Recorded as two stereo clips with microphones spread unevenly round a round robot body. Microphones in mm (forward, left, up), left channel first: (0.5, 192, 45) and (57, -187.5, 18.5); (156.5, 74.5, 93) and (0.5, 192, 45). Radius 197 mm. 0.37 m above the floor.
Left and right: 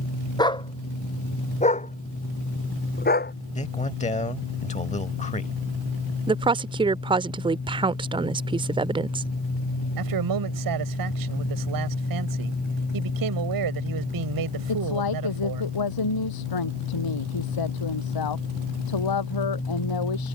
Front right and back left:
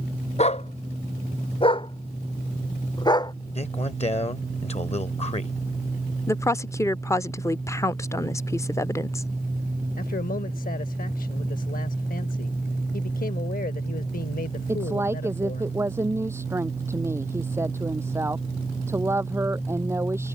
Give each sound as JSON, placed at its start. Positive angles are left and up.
{"t": 0.4, "sound": "a dog barking", "azimuth_deg": 20}
{"t": 3.5, "sound": "a man speaking", "azimuth_deg": 25}
{"t": 6.3, "sound": "a woman speaking", "azimuth_deg": -125}
{"t": 10.0, "sound": "a man speaking", "azimuth_deg": -90}
{"t": 14.7, "sound": "a woman speaking", "azimuth_deg": 65}